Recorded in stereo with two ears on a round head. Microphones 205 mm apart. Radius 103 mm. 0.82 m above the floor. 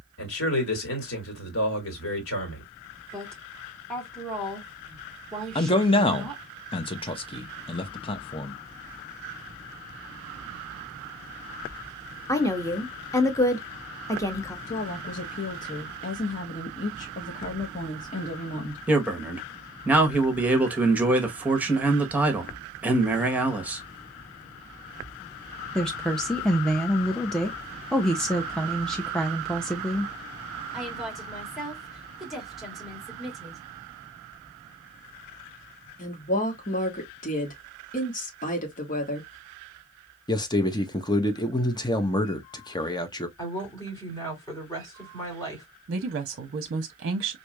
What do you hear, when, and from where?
0.2 s a man speaking: 65° left (ahead or behind), 1.8 m
3.1 s a woman speaking: 5° left (ahead or behind), 1.8 m
5.5 s a man speaking: 25° left (ahead or behind), 0.6 m
12.3 s a woman speaking: 15° left (ahead or behind), 0.9 m
14.7 s a woman speaking: 35° left (ahead or behind), 0.9 m
18.9 s a man speaking: 5° right (ahead or behind), 1.0 m
25.8 s a woman speaking: 5° left (ahead or behind), 0.6 m
30.7 s a woman speaking: centre (ahead or behind), 2.5 m
36.0 s a woman speaking: 35° left (ahead or behind), 1.5 m
40.3 s a man speaking: 20° left (ahead or behind), 0.6 m
43.4 s a woman speaking: 15° left (ahead or behind), 3 m
45.9 s a woman speaking: 50° right (ahead or behind), 0.7 m